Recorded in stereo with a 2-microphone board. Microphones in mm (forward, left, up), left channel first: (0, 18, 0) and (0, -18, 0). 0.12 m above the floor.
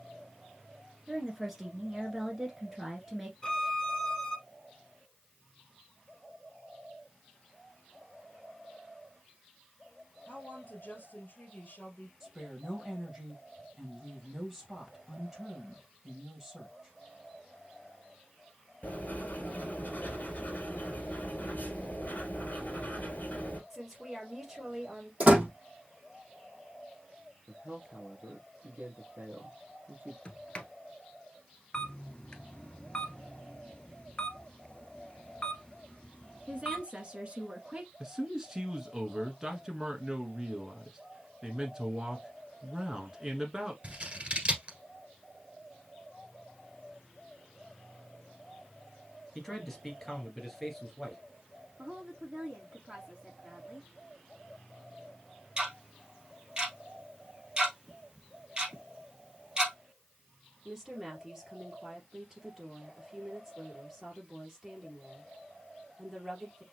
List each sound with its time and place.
1.1 s a woman speaking: 10° right (ahead or behind), 1.6 m
3.4 s a violin: 25° left (ahead or behind), 1.6 m
10.3 s a woman speaking: 60° left (ahead or behind), 2.5 m
12.2 s a woman speaking: 15° right (ahead or behind), 3.5 m
18.8 s writing: 50° left (ahead or behind), 2 m
23.7 s a woman speaking: 15° right (ahead or behind), 3.5 m
25.2 s a door slam: 40° right (ahead or behind), 3 m
27.5 s a man speaking: 55° right (ahead or behind), 3.5 m
30.2 s a sliding door: 30° left (ahead or behind), 0.8 m
31.7 s a camera shutter: 25° left (ahead or behind), 0.8 m
36.5 s a woman speaking: 30° right (ahead or behind), 1.2 m
38.0 s a man speaking: 10° right (ahead or behind), 1.2 m
43.8 s scissors: 35° right (ahead or behind), 1.5 m
49.4 s a man speaking: 10° left (ahead or behind), 2.5 m
51.8 s a woman speaking: 35° right (ahead or behind), 3.5 m
55.6 s ticking: 25° right (ahead or behind), 2 m
60.6 s a woman speaking: 15° right (ahead or behind), 2.5 m